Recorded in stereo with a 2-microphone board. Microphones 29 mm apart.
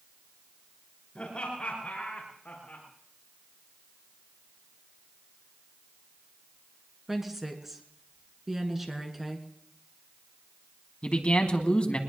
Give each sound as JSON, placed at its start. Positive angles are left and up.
{"t": 1.1, "sound": "laughter", "side_deg": 40, "distance_m": 4.0}
{"t": 7.1, "sound": "a woman speaking", "side_deg": -10, "distance_m": 2.5}
{"t": 11.0, "sound": "a man speaking", "side_deg": 40, "distance_m": 2.0}